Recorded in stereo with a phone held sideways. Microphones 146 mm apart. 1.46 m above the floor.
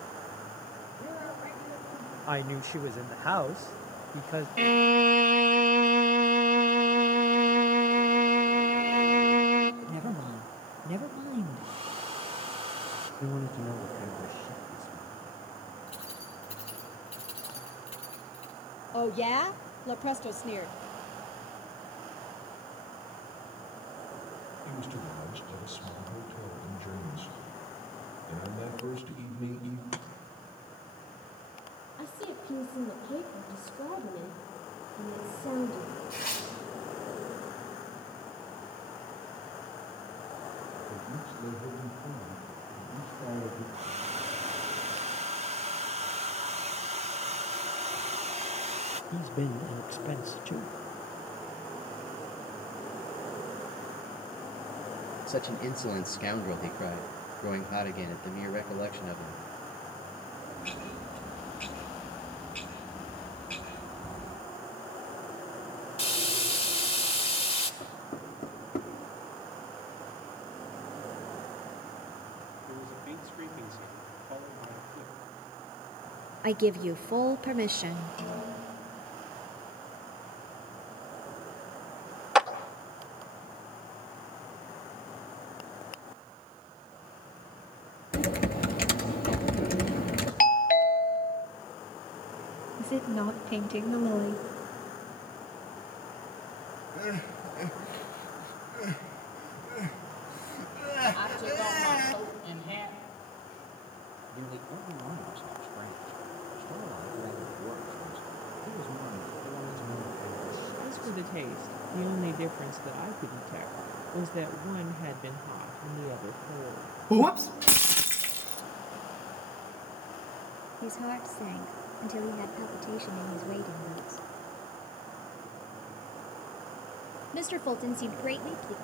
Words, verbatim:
I knew she was in the house because... Never mind. Never mind. We wanted to know what kind of a ship this was. Oh, yeah? La Presto sneered. It was to lunch at a small hotel in German Street. And on that first evening, evening... I see a piece in the paper describing it, and it sounded... At each they had been found, and each side of it... He's been an expense, too. Such an insolent scoundrel, he cried, growing hot again at the mere recollection of him. There was a faint scraping sound, followed by a click. I give you full permission. Is it not painting the lily? I took off my coat and hat. Nearly every one of us have strange. Starlight rather worse was he was more informed than As for the taste, the only difference that I could detect was that one had been hot and the other cold. Whoops! His heart sank until he had palpitation in his wading boots. Mister Fulton seemed greatly pleased.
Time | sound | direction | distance
1.0 | a woman speaking | 55° left (ahead or behind) | 4.5 m
2.3 | a woman speaking | 20° right (ahead or behind) | 0.5 m
4.6 | a violin | 60° right (ahead or behind) | 0.6 m
9.8 | a woman speaking | 45° right (ahead or behind) | 1.0 m
11.6 | a hair dryer | 40° right (ahead or behind) | 3 m
13.2 | a man speaking | 20° left (ahead or behind) | 0.9 m
15.9 | keys jangling | 40° left (ahead or behind) | 8 m
18.9 | a woman speaking | 45° left (ahead or behind) | 0.7 m
24.6 | a man speaking | 45° left (ahead or behind) | 6 m
29.9 | chopping | 50° left (ahead or behind) | 2.5 m
32.0 | a woman speaking | 35° left (ahead or behind) | 3 m
36.1 | tearing paper | 85° left | 5.5 m
40.8 | a man speaking | 50° left (ahead or behind) | 5 m
43.7 | a hair dryer | 45° right (ahead or behind) | 0.7 m
49.1 | a man speaking | 55° left (ahead or behind) | 0.6 m
55.3 | a man speaking | 75° left (ahead or behind) | 1.6 m
60.6 | ticking | 10° left (ahead or behind) | 9 m
66.0 | frying | 40° left (ahead or behind) | 2.5 m
67.8 | knocking | 70° left (ahead or behind) | 2.5 m
72.7 | a man speaking | 60° right (ahead or behind) | 2.5 m
76.4 | a woman speaking | 75° right (ahead or behind) | 0.7 m
78.2 | a snare drum | 55° left (ahead or behind) | 8.5 m
82.3 | a clap | 5° right (ahead or behind) | 1.6 m
88.1 | typing on a keyboard | 75° left (ahead or behind) | 2.0 m
90.4 | a doorbell | 65° left (ahead or behind) | 0.6 m
92.8 | a woman speaking | 40° left (ahead or behind) | 2.5 m
97.0 | crying | 75° left (ahead or behind) | 1.1 m
101.1 | a woman speaking | 40° left (ahead or behind) | 6.5 m
104.3 | a man speaking | 35° right (ahead or behind) | 1.1 m
109.4 | a man speaking | 25° left (ahead or behind) | 4.5 m
110.8 | a woman speaking | 60° right (ahead or behind) | 0.6 m
117.1 | breaking glass | 15° right (ahead or behind) | 0.7 m
120.8 | a woman speaking | 80° left | 0.7 m
127.3 | a woman speaking | 60° left (ahead or behind) | 0.8 m